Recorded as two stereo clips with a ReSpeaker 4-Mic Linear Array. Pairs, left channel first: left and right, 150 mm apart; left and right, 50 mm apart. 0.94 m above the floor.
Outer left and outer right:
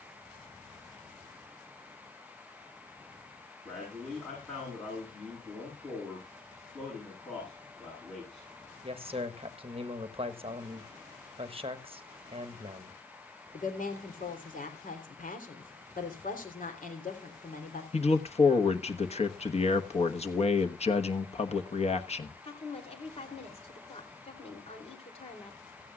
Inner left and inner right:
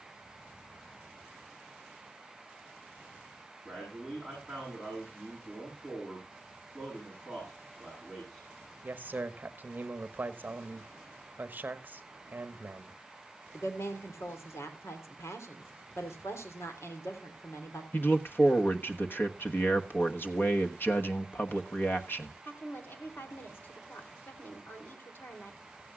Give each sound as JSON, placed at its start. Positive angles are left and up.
{"t": 3.6, "sound": "a man speaking", "side_deg": 5, "distance_m": 10.0}
{"t": 8.8, "sound": "a man speaking", "side_deg": -40, "distance_m": 1.2}
{"t": 13.5, "sound": "a woman speaking", "side_deg": 65, "distance_m": 3.5}
{"t": 17.9, "sound": "a man speaking", "side_deg": 45, "distance_m": 1.3}
{"t": 22.4, "sound": "a woman speaking", "side_deg": 40, "distance_m": 3.0}